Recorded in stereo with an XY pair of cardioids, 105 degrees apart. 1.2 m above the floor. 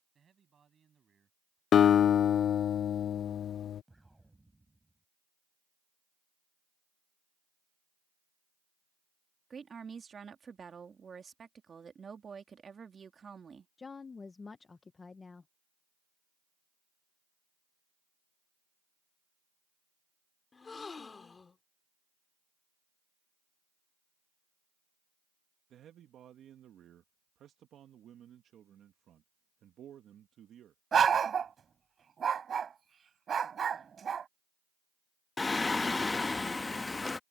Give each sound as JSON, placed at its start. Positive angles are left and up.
{"t": 0.1, "sound": "a man speaking", "azimuth_deg": -40}
{"t": 1.7, "sound": "a guitar", "azimuth_deg": 55}
{"t": 3.9, "sound": "an explosion", "azimuth_deg": -10}
{"t": 9.5, "sound": "a woman speaking", "azimuth_deg": -35}
{"t": 13.8, "sound": "a woman speaking", "azimuth_deg": 30}
{"t": 20.5, "sound": "a gasp", "azimuth_deg": 30}
{"t": 25.7, "sound": "a man speaking", "azimuth_deg": -65}
{"t": 30.9, "sound": "a dog barking", "azimuth_deg": -45}
{"t": 35.4, "sound": "singing", "azimuth_deg": 25}